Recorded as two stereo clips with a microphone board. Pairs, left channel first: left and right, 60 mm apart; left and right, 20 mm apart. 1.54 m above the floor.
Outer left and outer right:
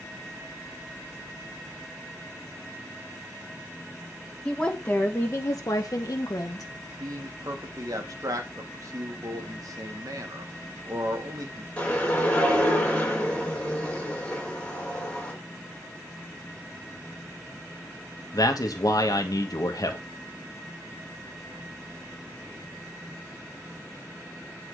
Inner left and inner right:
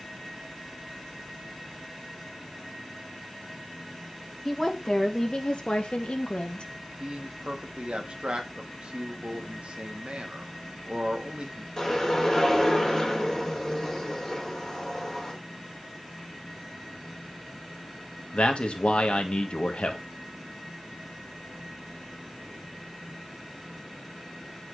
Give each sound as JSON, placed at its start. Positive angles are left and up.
{"t": 4.5, "sound": "a woman speaking", "side_deg": 15, "distance_m": 1.9}
{"t": 7.0, "sound": "a man speaking", "side_deg": -70, "distance_m": 2.0}
{"t": 11.8, "sound": "a whoosh", "side_deg": 20, "distance_m": 3.5}
{"t": 18.3, "sound": "a man speaking", "side_deg": 80, "distance_m": 1.8}